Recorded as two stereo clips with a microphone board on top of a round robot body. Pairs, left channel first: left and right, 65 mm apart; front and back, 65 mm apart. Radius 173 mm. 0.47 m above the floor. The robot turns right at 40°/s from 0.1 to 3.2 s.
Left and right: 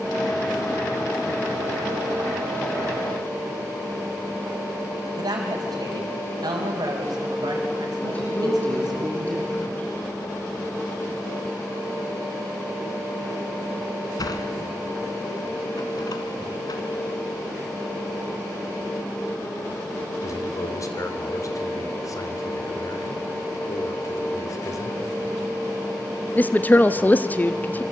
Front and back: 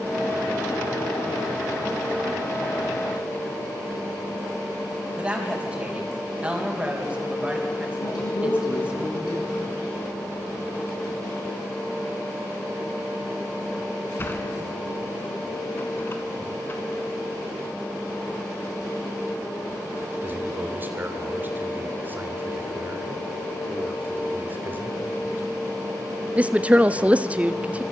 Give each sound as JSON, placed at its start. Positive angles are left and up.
{"t": 5.2, "sound": "a woman speaking", "azimuth_deg": -105, "distance_m": 3.5}
{"t": 8.0, "sound": "a woman speaking", "azimuth_deg": 25, "distance_m": 7.0}
{"t": 14.2, "sound": "a sliding door", "azimuth_deg": 60, "distance_m": 2.0}
{"t": 20.2, "sound": "a man speaking", "azimuth_deg": 120, "distance_m": 2.5}
{"t": 26.4, "sound": "a woman speaking", "azimuth_deg": 130, "distance_m": 1.0}